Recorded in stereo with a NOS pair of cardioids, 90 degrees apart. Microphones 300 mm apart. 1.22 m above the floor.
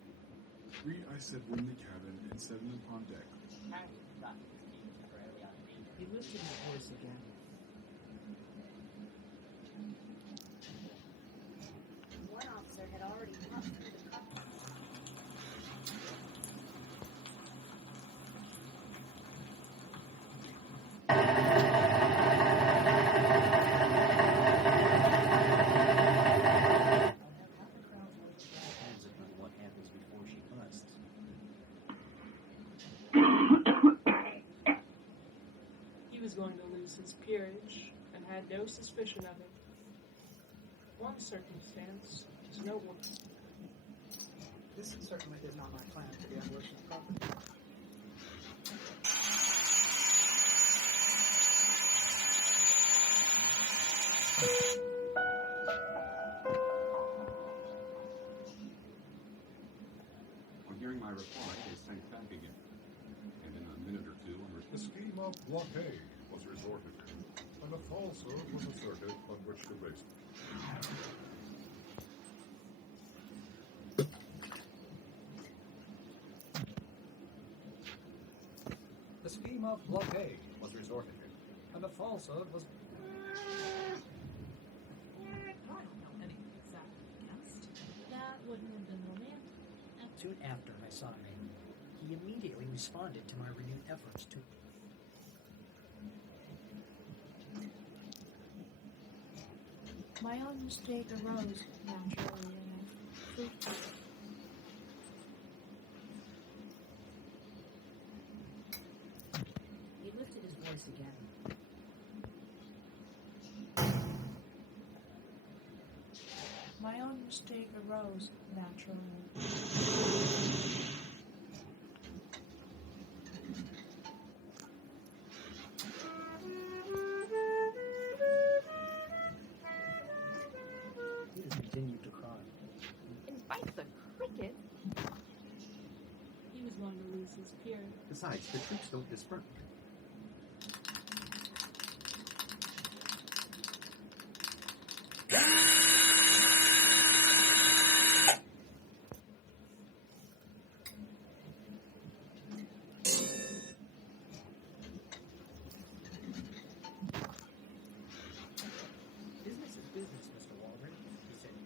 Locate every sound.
0.8 s a man speaking: 35° right, 1.5 m
3.7 s a man speaking: 15° right, 1.6 m
6.0 s a man speaking: 55° left, 0.9 m
12.3 s a woman speaking: 30° left, 1.2 m
14.3 s frying: 20° left, 0.6 m
21.1 s a drill: 5° right, 1.0 m
27.2 s a man speaking: 20° right, 1.9 m
28.8 s a man speaking: 40° right, 1.1 m
31.9 s a cough: 20° right, 1.9 m
36.1 s a woman speaking: 35° left, 1.2 m
43.0 s a clink: 50° left, 1.3 m
44.8 s a man speaking: 25° right, 1.6 m
49.0 s sawing: 20° right, 1.8 m
54.4 s a piano: 10° left, 0.9 m
60.7 s a man speaking: 20° right, 1.8 m
64.7 s a man speaking: 55° left, 1.0 m
70.4 s a whoosh: 55° left, 0.7 m
74.0 s a splash: 15° left, 0.6 m
79.2 s a man speaking: 65° left, 0.9 m
82.8 s a cat meowing: 40° right, 1.1 m
85.6 s a woman speaking: 55° left, 1.4 m
88.1 s a woman speaking: 40° right, 0.6 m
90.2 s a man speaking: 65° left, 0.7 m
100.2 s a woman speaking: 65° left, 0.9 m
103.7 s a snare drum: 25° right, 1.6 m
108.7 s cutlery clinking: 10° right, 1.6 m
110.0 s a man speaking: 30° right, 1.4 m
113.8 s a gunshot: 15° right, 0.6 m
116.8 s a woman speaking: 60° left, 1.1 m
119.3 s an explosion: 20° right, 0.9 m
126.0 s a flute: 10° right, 1.3 m
131.3 s a man speaking: straight ahead, 1.0 m
133.3 s a woman speaking: 5° right, 0.6 m
136.5 s a woman speaking: 20° right, 0.6 m
138.1 s a man speaking: 55° left, 0.7 m
139.5 s ticking: 65° left, 0.7 m
145.3 s a drill: 5° left, 0.6 m
150.8 s cutlery clinking: 15° right, 1.6 m
153.0 s a chime: 30° right, 0.8 m
159.4 s a man speaking: 40° left, 0.6 m